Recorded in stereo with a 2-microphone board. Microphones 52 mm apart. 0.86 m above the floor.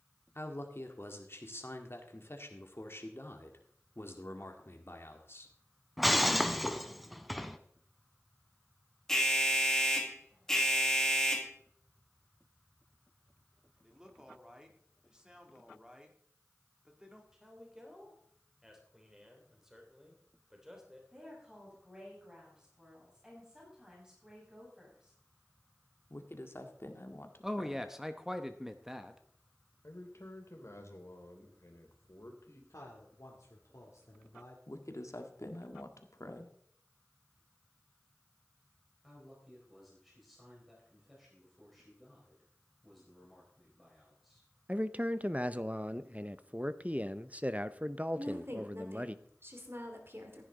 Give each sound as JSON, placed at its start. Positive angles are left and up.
{"t": 0.3, "sound": "a man speaking", "side_deg": 50, "distance_m": 1.6}
{"t": 6.0, "sound": "breaking glass", "side_deg": 0, "distance_m": 0.8}
{"t": 9.1, "sound": "an alarm", "side_deg": 10, "distance_m": 2.0}
{"t": 13.8, "sound": "a man speaking", "side_deg": -15, "distance_m": 2.5}
{"t": 17.3, "sound": "a man speaking", "side_deg": -10, "distance_m": 3.0}
{"t": 21.1, "sound": "a woman speaking", "side_deg": -15, "distance_m": 5.5}
{"t": 26.1, "sound": "a woman speaking", "side_deg": 50, "distance_m": 1.6}
{"t": 27.4, "sound": "a man speaking", "side_deg": -5, "distance_m": 0.8}
{"t": 29.8, "sound": "a man speaking", "side_deg": 65, "distance_m": 3.0}
{"t": 32.7, "sound": "a man speaking", "side_deg": 80, "distance_m": 2.0}
{"t": 34.7, "sound": "a woman speaking", "side_deg": 75, "distance_m": 1.6}
{"t": 39.0, "sound": "a man speaking", "side_deg": 0, "distance_m": 4.5}
{"t": 44.7, "sound": "a man speaking", "side_deg": -25, "distance_m": 0.5}
{"t": 48.1, "sound": "a woman speaking", "side_deg": -45, "distance_m": 2.5}